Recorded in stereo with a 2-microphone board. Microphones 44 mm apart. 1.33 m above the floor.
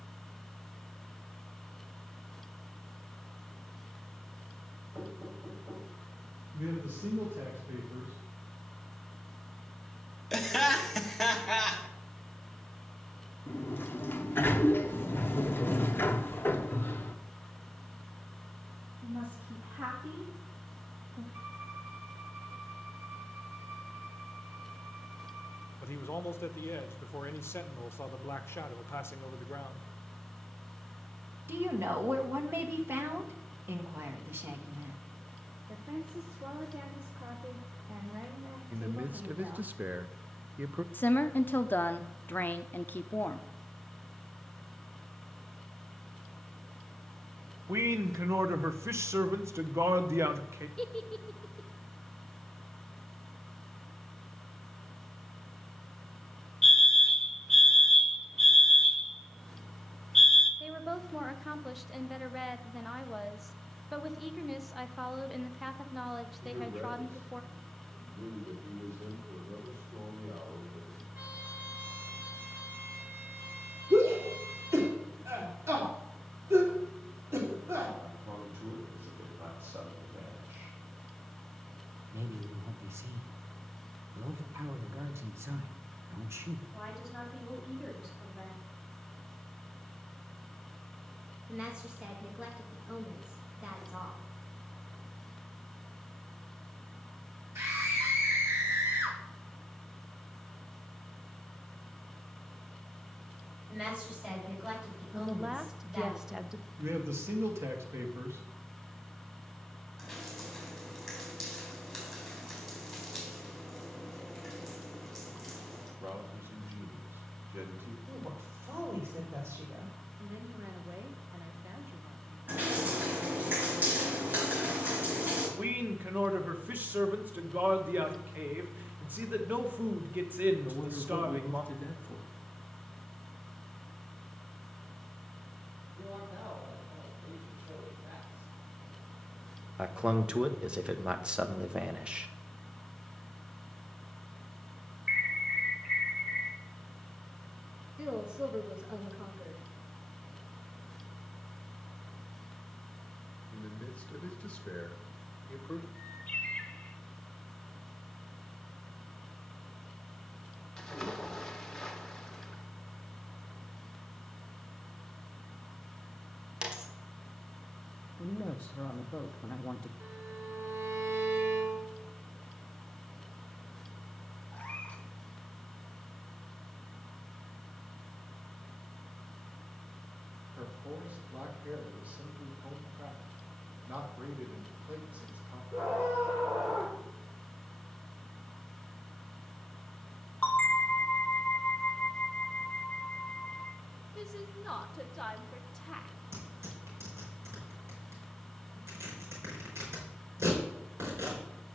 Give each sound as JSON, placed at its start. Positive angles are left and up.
{"t": 5.0, "sound": "knocking", "side_deg": -50, "distance_m": 6.5}
{"t": 6.5, "sound": "a man speaking", "side_deg": -80, "distance_m": 2.0}
{"t": 10.3, "sound": "laughter", "side_deg": 5, "distance_m": 1.3}
{"t": 13.5, "sound": "a sliding door", "side_deg": 50, "distance_m": 0.6}
{"t": 19.0, "sound": "a woman speaking", "side_deg": -45, "distance_m": 3.0}
{"t": 21.3, "sound": "a violin", "side_deg": -70, "distance_m": 4.5}
{"t": 25.8, "sound": "a man speaking", "side_deg": 60, "distance_m": 0.7}
{"t": 31.5, "sound": "a woman speaking", "side_deg": -60, "distance_m": 1.2}
{"t": 35.7, "sound": "a woman speaking", "side_deg": -55, "distance_m": 0.9}
{"t": 38.7, "sound": "a man speaking", "side_deg": -40, "distance_m": 0.5}
{"t": 40.9, "sound": "a woman speaking", "side_deg": 45, "distance_m": 0.6}
{"t": 47.7, "sound": "a man speaking", "side_deg": -85, "distance_m": 0.8}
{"t": 50.8, "sound": "a giggle", "side_deg": 15, "distance_m": 0.6}
{"t": 56.6, "sound": "a fire alarm", "side_deg": 5, "distance_m": 0.8}
{"t": 60.6, "sound": "a woman speaking", "side_deg": -5, "distance_m": 0.7}
{"t": 66.4, "sound": "a man speaking", "side_deg": -85, "distance_m": 4.0}
{"t": 71.1, "sound": "a trumpet", "side_deg": -35, "distance_m": 6.5}
{"t": 73.9, "sound": "a shout", "side_deg": -80, "distance_m": 3.0}
{"t": 78.0, "sound": "a man speaking", "side_deg": -60, "distance_m": 2.0}
{"t": 82.1, "sound": "a man speaking", "side_deg": -75, "distance_m": 1.2}
{"t": 86.7, "sound": "a woman speaking", "side_deg": -10, "distance_m": 2.5}
{"t": 91.5, "sound": "a woman speaking", "side_deg": -25, "distance_m": 1.6}
{"t": 97.5, "sound": "a scream", "side_deg": -80, "distance_m": 1.1}
{"t": 103.7, "sound": "a woman speaking", "side_deg": -20, "distance_m": 6.0}
{"t": 105.1, "sound": "a woman speaking", "side_deg": -15, "distance_m": 0.7}
{"t": 106.8, "sound": "a man speaking", "side_deg": -75, "distance_m": 1.6}
{"t": 110.0, "sound": "dripping", "side_deg": 0, "distance_m": 3.5}
{"t": 116.0, "sound": "a man speaking", "side_deg": -60, "distance_m": 1.5}
{"t": 118.1, "sound": "a woman speaking", "side_deg": -85, "distance_m": 4.5}
{"t": 120.2, "sound": "a woman speaking", "side_deg": -55, "distance_m": 1.5}
{"t": 122.5, "sound": "dripping", "side_deg": -45, "distance_m": 6.0}
{"t": 125.6, "sound": "a man speaking", "side_deg": -40, "distance_m": 1.3}
{"t": 130.6, "sound": "a man speaking", "side_deg": 40, "distance_m": 1.2}
{"t": 135.9, "sound": "a man speaking", "side_deg": -50, "distance_m": 5.5}
{"t": 139.8, "sound": "a man speaking", "side_deg": -25, "distance_m": 0.9}
{"t": 145.1, "sound": "an alarm", "side_deg": -25, "distance_m": 6.5}
{"t": 148.0, "sound": "a woman speaking", "side_deg": -25, "distance_m": 1.6}
{"t": 153.5, "sound": "a man speaking", "side_deg": 25, "distance_m": 1.3}
{"t": 155.9, "sound": "a bird", "side_deg": 25, "distance_m": 1.3}
{"t": 160.8, "sound": "a splash", "side_deg": 10, "distance_m": 1.0}
{"t": 166.6, "sound": "a dropped coin", "side_deg": -20, "distance_m": 1.2}
{"t": 168.2, "sound": "a woman speaking", "side_deg": 30, "distance_m": 0.6}
{"t": 170.0, "sound": "a violin", "side_deg": -80, "distance_m": 1.7}
{"t": 174.5, "sound": "a cat meowing", "side_deg": 25, "distance_m": 1.5}
{"t": 180.6, "sound": "a man speaking", "side_deg": -35, "distance_m": 2.0}
{"t": 185.7, "sound": "a scream", "side_deg": -70, "distance_m": 3.0}
{"t": 190.4, "sound": "a bell", "side_deg": 35, "distance_m": 1.4}
{"t": 194.2, "sound": "a woman speaking", "side_deg": 10, "distance_m": 1.1}
{"t": 196.3, "sound": "tearing paper", "side_deg": -75, "distance_m": 4.5}